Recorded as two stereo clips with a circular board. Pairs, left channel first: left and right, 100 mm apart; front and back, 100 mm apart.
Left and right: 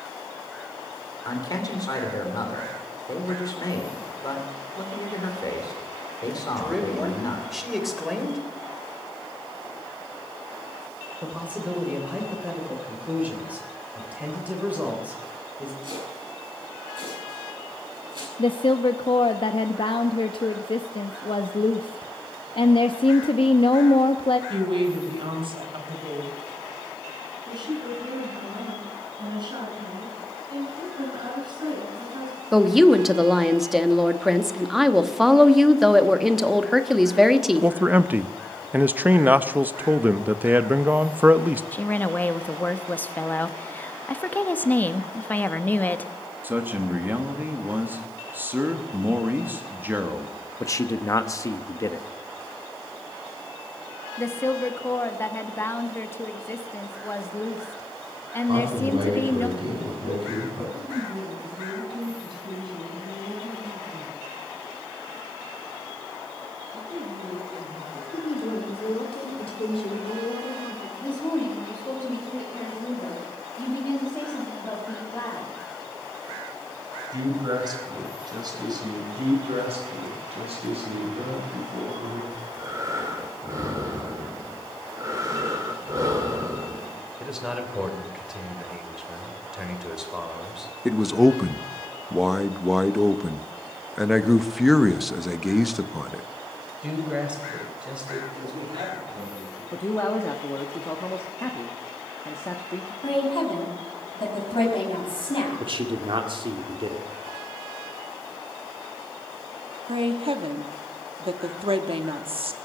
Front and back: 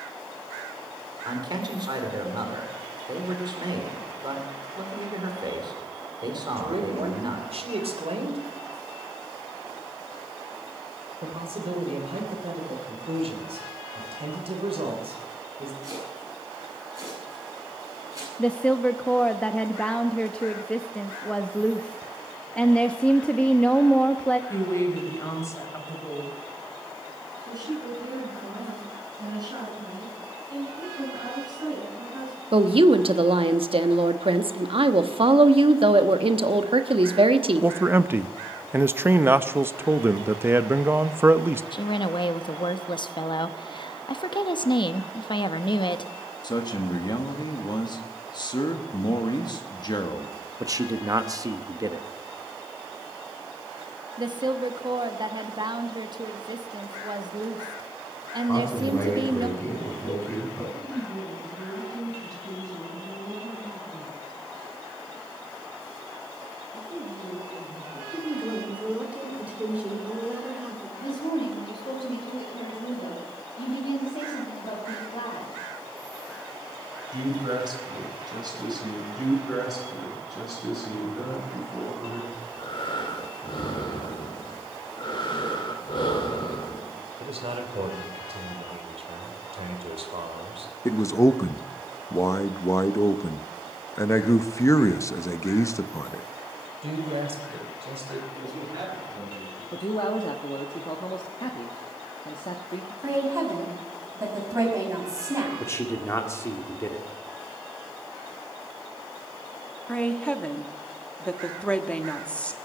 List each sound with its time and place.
1.2 s a man speaking: 140° left, 3 m
6.6 s a man speaking: straight behind, 3 m
11.2 s a man speaking: 165° right, 3 m
15.8 s chopping: 125° right, 8 m
18.4 s a woman speaking: 75° left, 0.7 m
24.5 s a woman speaking: 60° right, 3.5 m
27.5 s a woman speaking: 130° right, 10 m
32.5 s a woman speaking: 175° right, 1.0 m
37.6 s a man speaking: 140° right, 0.6 m
41.7 s a woman speaking: 20° left, 0.8 m
46.4 s a man speaking: 25° right, 1.4 m
50.6 s a man speaking: 140° left, 1.0 m
54.2 s a woman speaking: 150° left, 1.2 m
58.5 s a man speaking: 65° right, 7 m
60.7 s a woman speaking: 130° right, 6 m
66.7 s a man speaking: 130° right, 8 m
68.1 s a woman speaking: 105° left, 3 m
71.0 s a woman speaking: 20° left, 5.5 m
77.1 s a man speaking: 135° right, 4.5 m
79.2 s a man speaking: 90° right, 9.5 m
82.3 s breathing: 35° right, 3 m
87.2 s a man speaking: 175° right, 3 m
90.8 s a man speaking: 5° right, 0.5 m
96.8 s a man speaking: 170° right, 4 m
98.3 s a man speaking: 130° right, 9.5 m
99.7 s a man speaking: 30° left, 1.3 m
103.0 s a woman speaking: 125° left, 5.5 m
105.6 s a man speaking: 60° right, 1.9 m
109.9 s a woman speaking: 80° right, 1.3 m